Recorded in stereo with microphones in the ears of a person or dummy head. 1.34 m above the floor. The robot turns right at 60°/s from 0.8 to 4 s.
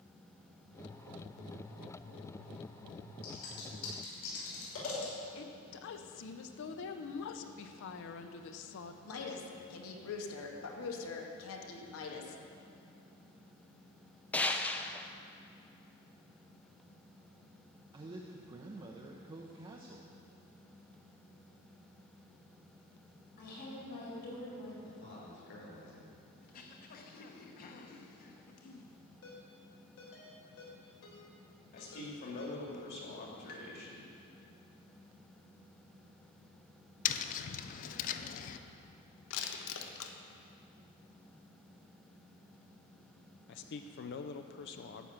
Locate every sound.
3.2 s scissors: 40° left (ahead or behind), 5 m; by 5.1 s 85° left, 5 m
5.3 s a woman speaking: 60° left (ahead or behind), 0.9 m
9.1 s a woman speaking: 85° left, 1.8 m
14.3 s a gunshot: 15° left (ahead or behind), 0.6 m
17.9 s a man speaking: 25° right (ahead or behind), 0.6 m
23.4 s a woman speaking: 65° left (ahead or behind), 5 m
24.8 s a man speaking: 55° left (ahead or behind), 5.5 m
26.4 s throat clearing: 40° left (ahead or behind), 1.0 m
29.2 s a ringtone: 85° left, 4 m
31.7 s a man speaking: 45° left (ahead or behind), 2.5 m
33.5 s tapping: 60° left (ahead or behind), 2.5 m
37.0 s tapping: 50° left (ahead or behind), 0.7 m
39.3 s crushing: 85° left, 1.1 m
43.5 s a man speaking: 50° left (ahead or behind), 0.6 m